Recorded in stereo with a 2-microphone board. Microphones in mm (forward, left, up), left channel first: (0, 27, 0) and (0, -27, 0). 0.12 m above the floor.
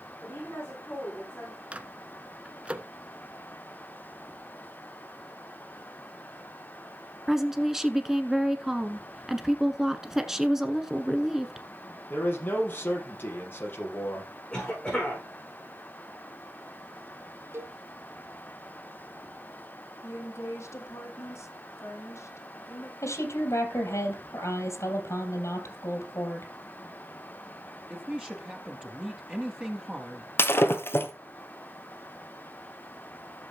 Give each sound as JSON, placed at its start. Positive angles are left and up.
{"t": 0.2, "sound": "a woman speaking", "side_deg": 20, "distance_m": 8.5}
{"t": 1.7, "sound": "a microwave", "side_deg": -25, "distance_m": 1.0}
{"t": 7.3, "sound": "a woman speaking", "side_deg": -10, "distance_m": 1.1}
{"t": 12.1, "sound": "a man speaking", "side_deg": 40, "distance_m": 4.0}
{"t": 14.5, "sound": "a cough", "side_deg": 15, "distance_m": 7.5}
{"t": 17.5, "sound": "a cowbell", "side_deg": -55, "distance_m": 1.8}
{"t": 20.0, "sound": "a woman speaking", "side_deg": 60, "distance_m": 4.5}
{"t": 23.0, "sound": "a woman speaking", "side_deg": 65, "distance_m": 4.0}
{"t": 27.9, "sound": "a woman speaking", "side_deg": -25, "distance_m": 2.0}
{"t": 30.4, "sound": "breaking glass", "side_deg": 45, "distance_m": 1.5}